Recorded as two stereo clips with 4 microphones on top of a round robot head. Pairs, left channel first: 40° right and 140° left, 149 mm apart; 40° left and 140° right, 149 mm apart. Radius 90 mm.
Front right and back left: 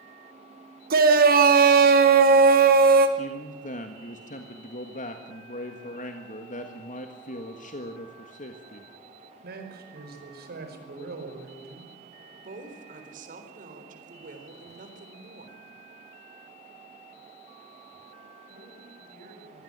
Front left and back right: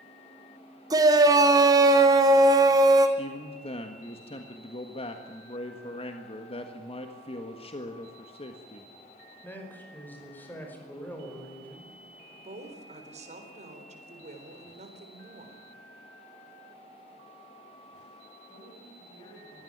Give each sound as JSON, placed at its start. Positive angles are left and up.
{"t": 0.9, "sound": "a shout", "azimuth_deg": 155, "distance_m": 2.5}
{"t": 3.2, "sound": "a man speaking", "azimuth_deg": -10, "distance_m": 1.6}
{"t": 9.4, "sound": "a man speaking", "azimuth_deg": 120, "distance_m": 5.0}
{"t": 12.4, "sound": "a woman speaking", "azimuth_deg": 175, "distance_m": 3.5}
{"t": 18.5, "sound": "a woman speaking", "azimuth_deg": 105, "distance_m": 7.5}